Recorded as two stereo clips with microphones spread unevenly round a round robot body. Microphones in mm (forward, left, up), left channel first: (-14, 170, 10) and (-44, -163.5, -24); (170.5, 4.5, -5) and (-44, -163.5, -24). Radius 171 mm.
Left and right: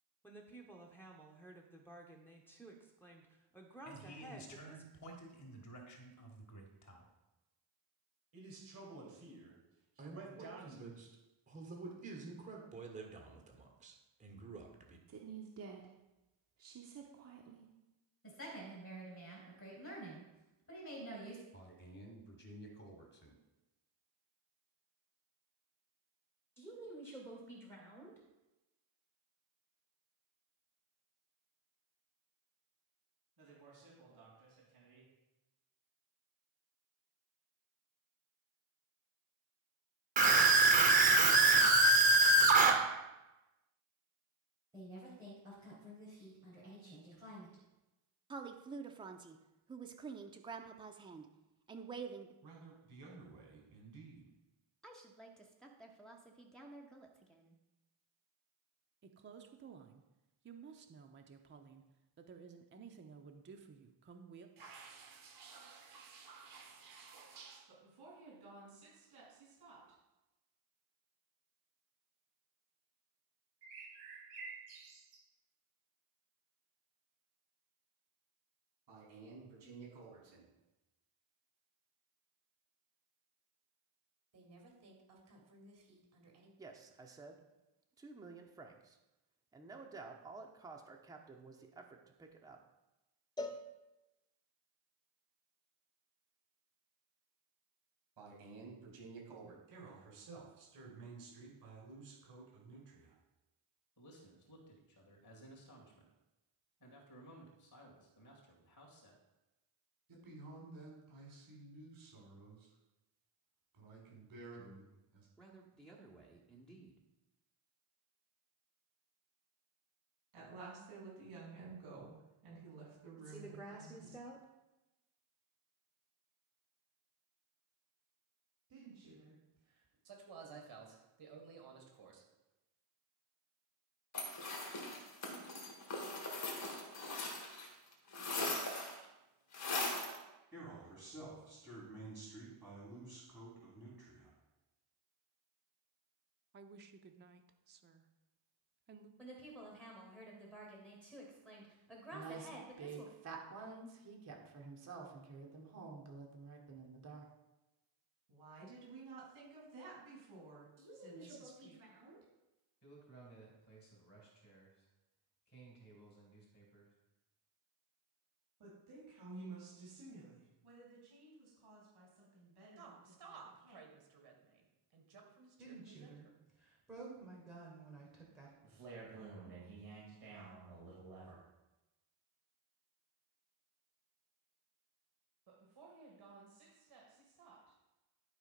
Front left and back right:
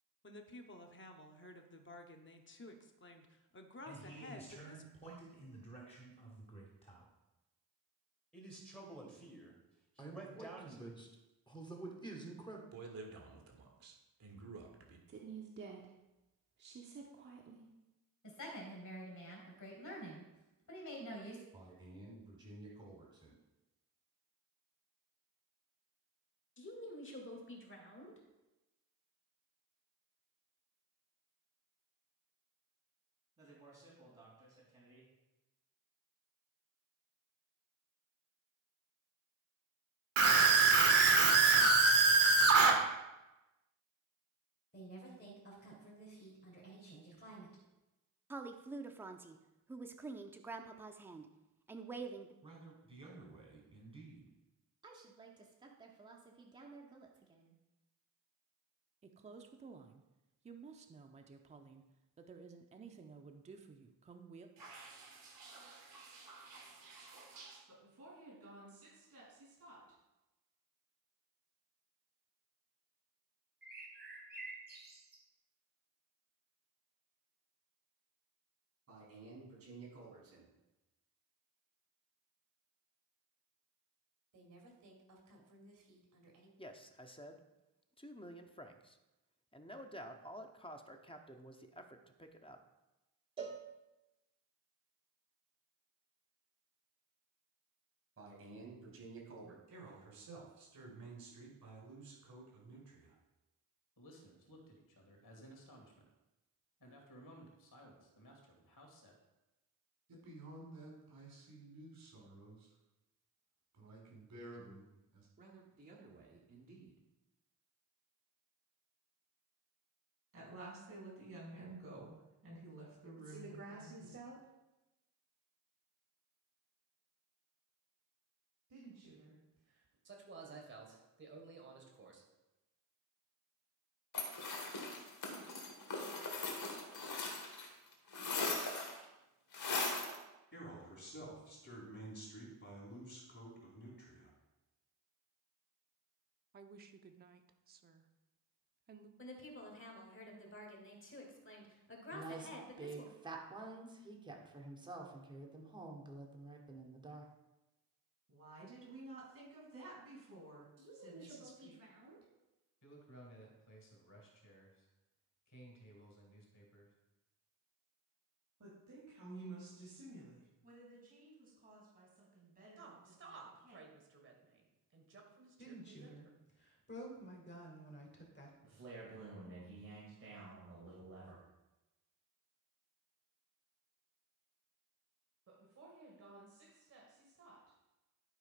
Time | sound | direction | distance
0.2 | a woman speaking | 5° right | 1.0 m
3.9 | a man speaking | 105° left | 1.5 m
8.3 | a man speaking | 50° right | 3 m
10.0 | a man speaking | 35° right | 1.8 m
12.7 | a man speaking | 155° right | 1.5 m
15.1 | a woman speaking | 115° right | 0.9 m
18.2 | a woman speaking | 30° left | 3 m
21.5 | a man speaking | 145° left | 1.2 m
26.6 | a woman speaking | straight ahead | 2 m
33.4 | a man speaking | 75° right | 4 m
40.2 | a scream | 155° right | 1.8 m
44.7 | a woman speaking | 15° right | 3 m
48.3 | a woman speaking | 90° right | 0.6 m
52.4 | a man speaking | 70° right | 4 m
54.8 | a woman speaking | 175° right | 0.8 m
59.0 | a woman speaking | 100° right | 0.7 m
64.6 | dripping | 125° right | 4 m
67.7 | a woman speaking | 110° right | 5 m
73.6 | a bird | 90° right | 2.5 m
78.9 | a man speaking | 110° right | 5.5 m
84.3 | a woman speaking | 135° right | 2.5 m
86.6 | a man speaking | 30° right | 0.8 m
93.4 | a cowbell | 165° left | 0.5 m
98.2 | a man speaking | 105° right | 3 m
99.7 | a man speaking | 125° right | 5 m
104.0 | a man speaking | 40° left | 2 m
110.1 | a man speaking | 125° right | 5 m
115.4 | a man speaking | straight behind | 1.2 m
120.3 | a woman speaking | 105° right | 5.5 m
123.2 | a woman speaking | straight behind | 1.2 m
128.7 | a woman speaking | 135° right | 2 m
130.1 | a man speaking | 100° right | 2.5 m
134.1 | dishes clattering | 40° left | 1.5 m
140.5 | a man speaking | 5° right | 4 m
146.5 | a woman speaking | 125° right | 0.7 m
149.2 | a woman speaking | 5° right | 2 m
152.1 | a woman speaking | 75° right | 1.7 m
158.3 | a woman speaking | 105° right | 4.5 m
160.8 | a woman speaking | 130° right | 5.5 m
162.8 | a man speaking | 20° left | 3 m
168.6 | a woman speaking | 120° right | 3.5 m
170.6 | a woman speaking | 85° right | 4 m
172.8 | a woman speaking | 105° right | 2.5 m
175.6 | a woman speaking | 10° right | 2.5 m
178.6 | a man speaking | 110° right | 3 m
185.5 | a woman speaking | 110° right | 2 m